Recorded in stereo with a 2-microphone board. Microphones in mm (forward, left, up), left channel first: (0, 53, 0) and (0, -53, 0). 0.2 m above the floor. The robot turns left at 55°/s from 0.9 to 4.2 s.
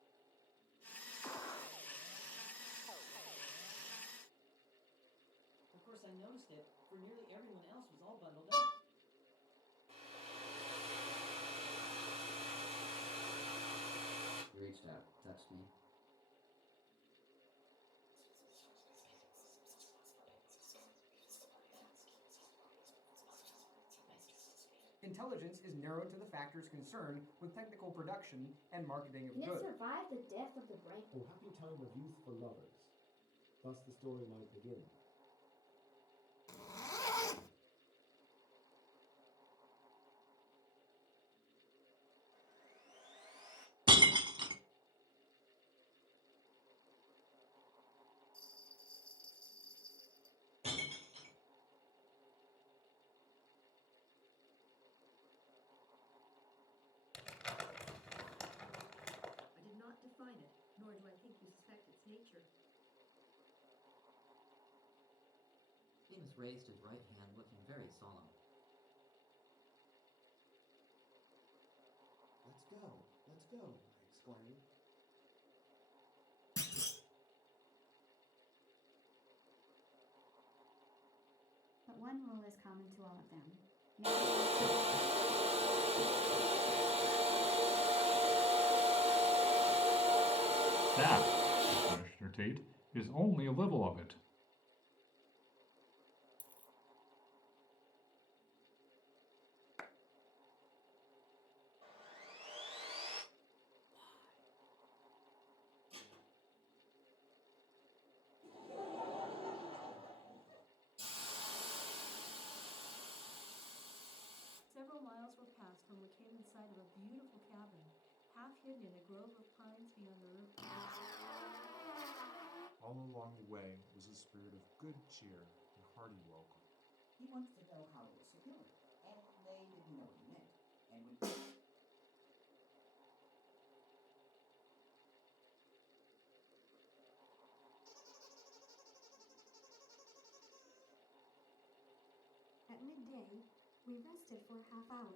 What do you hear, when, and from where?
1.2 s a gunshot: 150° left, 0.8 m; by 1.8 s 120° left, 0.8 m
5.7 s a man speaking: 60° right (ahead or behind), 4.5 m
8.5 s a violin: 45° left (ahead or behind), 0.6 m
9.9 s a hair dryer: 85° right, 3.5 m
14.5 s a man speaking: 55° right (ahead or behind), 1.9 m
18.2 s whispering: 70° right (ahead or behind), 5.5 m
25.0 s a man speaking: 30° right (ahead or behind), 1.6 m
29.3 s a woman speaking: 35° right (ahead or behind), 4.5 m
31.1 s a man speaking: 75° right (ahead or behind), 5 m
36.5 s a zipper: 35° left (ahead or behind), 0.8 m
42.3 s sawing: 40° right (ahead or behind), 6 m
43.9 s breaking glass: 50° right (ahead or behind), 0.5 m
48.3 s a bell: 10° left (ahead or behind), 1.0 m
50.6 s breaking glass: 85° right, 4.5 m
57.1 s crumpling: 5° left (ahead or behind), 2.5 m
59.5 s a woman speaking: 15° right (ahead or behind), 3 m
66.1 s a man speaking: 40° right (ahead or behind), 2 m
72.4 s a man speaking: 45° right (ahead or behind), 4 m
76.6 s a clunk: 35° left (ahead or behind), 1.4 m
81.9 s a woman speaking: 25° right (ahead or behind), 1.1 m
84.0 s a hair dryer: 90° right, 1.0 m
91.0 s a man speaking: 15° left (ahead or behind), 1.0 m
96.4 s a dropped coin: 15° right (ahead or behind), 1.0 m
99.8 s a clap: centre (ahead or behind), 1.2 m
101.8 s sawing: 60° right (ahead or behind), 4 m
103.9 s whispering: 15° left (ahead or behind), 1.4 m
105.9 s dishes clattering: 70° right (ahead or behind), 2.5 m
108.4 s laughter: 70° right (ahead or behind), 3.5 m
111.0 s a hiss: 60° right (ahead or behind), 4.5 m
114.7 s a woman speaking: centre (ahead or behind), 2 m
120.6 s a zipper: 35° left (ahead or behind), 1.4 m
122.8 s a man speaking: 35° right (ahead or behind), 1.3 m
127.2 s a man speaking: 30° right (ahead or behind), 6.5 m
131.2 s a snare drum: 30° right (ahead or behind), 6 m
137.8 s a squeak: 30° right (ahead or behind), 5.5 m
142.7 s a woman speaking: 35° left (ahead or behind), 1.8 m